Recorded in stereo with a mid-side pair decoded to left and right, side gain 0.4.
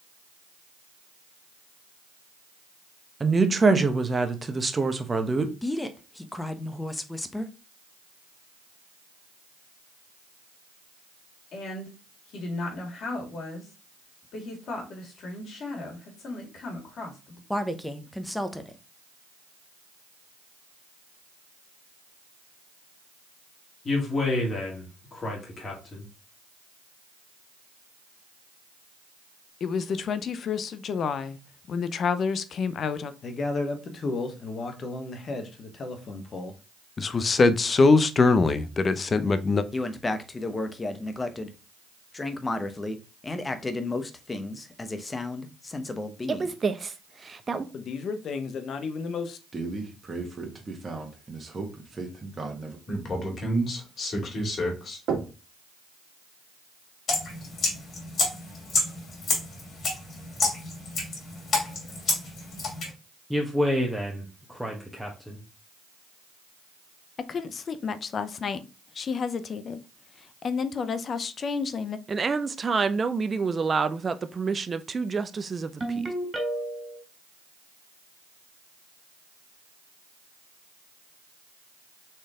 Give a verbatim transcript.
A new treasure was added to the stores of our loot. Eat it, he cried in a hoarse whisper. And he did not know how it was, but he thought that a strange shadow had suddenly come across the... Barbicane consulted it. Give way, then, cried the captain. It was the twenty-first of July when the travelers came out on... They gathered up the tools and walked along the hedge to the telephone pole. This was said so sternly that it sent Macnutt... He went back to the work he had neglected, drank moderately, and acted in most things as a sound, sensible being. It was this, that... But these were things that not even the most... Daily he prayed for it to be found, and his hope and faith in God never... Republicans, sixty-six. Give way, then, cried the captain. I couldn't sleep much last night. She hesitated, and then told us how strangely... In Anne's time, no meeting was allowed without the permission of two justices of the peace.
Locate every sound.
3.2 s a woman speaking: 25° right, 1.0 m
5.6 s a woman speaking: 15° left, 0.9 m
11.5 s a woman speaking: 65° left, 2.5 m
17.5 s a woman speaking: 10° left, 0.9 m
23.9 s a man speaking: 45° left, 2 m
29.6 s a woman speaking: 65° left, 0.6 m
33.2 s a man speaking: 55° left, 1.3 m
37.0 s a man speaking: 40° left, 0.6 m
39.7 s a man speaking: 30° left, 0.9 m
46.3 s a woman speaking: 35° right, 0.8 m
47.7 s a man speaking: 65° left, 0.7 m
49.5 s a man speaking: 25° right, 1.4 m
52.9 s a man speaking: 50° left, 2.5 m
55.1 s knocking: 70° right, 1.4 m
57.1 s dripping: 60° left, 2.5 m
63.3 s a man speaking: straight ahead, 1.1 m
67.2 s a woman speaking: 50° left, 0.6 m
72.1 s a woman speaking: 35° right, 0.6 m
75.8 s a ringtone: 30° right, 2.5 m